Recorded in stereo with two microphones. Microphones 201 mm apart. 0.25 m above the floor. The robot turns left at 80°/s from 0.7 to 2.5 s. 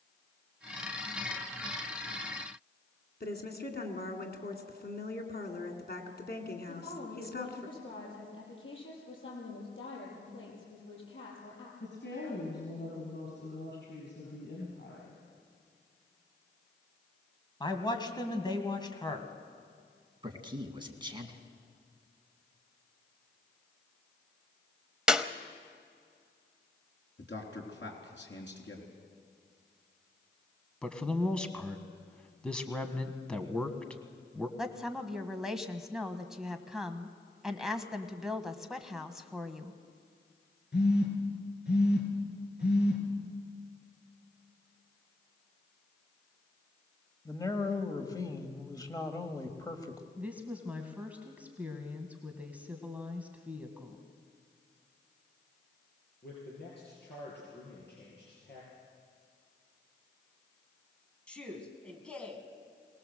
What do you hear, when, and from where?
3.2 s a woman speaking: 55° left (ahead or behind), 2.5 m
6.7 s a woman speaking: 80° left, 8 m
11.8 s a woman speaking: 60° left (ahead or behind), 5 m
17.6 s a man speaking: 20° left (ahead or behind), 1.8 m
20.2 s a man speaking: 25° right (ahead or behind), 2 m
25.1 s a clap: 5° right (ahead or behind), 0.7 m
27.2 s a man speaking: 65° left (ahead or behind), 3.5 m
30.8 s a man speaking: 5° left (ahead or behind), 1.5 m
34.6 s a woman speaking: 5° right (ahead or behind), 1.4 m
40.7 s a phone buzzing: 55° left (ahead or behind), 3.5 m
47.2 s a man speaking: 20° left (ahead or behind), 1.5 m
50.2 s a woman speaking: 10° right (ahead or behind), 1.6 m
56.2 s a man speaking: 55° left (ahead or behind), 5.5 m
61.3 s a man speaking: 5° left (ahead or behind), 2.5 m